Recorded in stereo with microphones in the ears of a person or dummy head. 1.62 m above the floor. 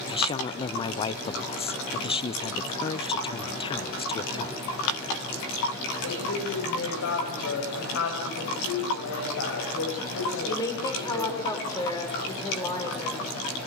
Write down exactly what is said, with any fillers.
I shall not love my wife the less, because she has had the courage to turn her talents to account. You may think how I felt there in life.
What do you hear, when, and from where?
0.1 s a woman speaking: 25° left (ahead or behind), 0.8 m
6.0 s a woman speaking: 70° left (ahead or behind), 9.5 m
10.5 s a woman speaking: 25° left (ahead or behind), 6 m